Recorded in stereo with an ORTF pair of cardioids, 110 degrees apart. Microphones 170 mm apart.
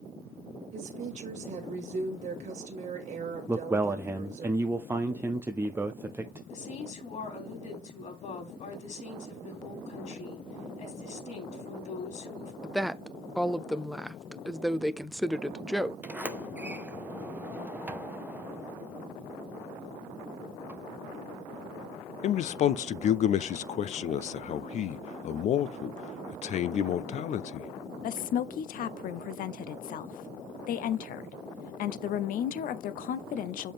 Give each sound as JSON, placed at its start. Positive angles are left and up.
{"t": 0.7, "sound": "a woman speaking", "azimuth_deg": -45, "distance_m": 2.5}
{"t": 3.5, "sound": "a man speaking", "azimuth_deg": -15, "distance_m": 0.5}
{"t": 6.5, "sound": "a woman speaking", "azimuth_deg": 50, "distance_m": 3.0}
{"t": 12.6, "sound": "a woman speaking", "azimuth_deg": 0, "distance_m": 0.6}
{"t": 16.0, "sound": "a sliding door", "azimuth_deg": -10, "distance_m": 1.0}
{"t": 22.2, "sound": "a man speaking", "azimuth_deg": 50, "distance_m": 0.6}
{"t": 28.0, "sound": "a woman speaking", "azimuth_deg": 60, "distance_m": 0.7}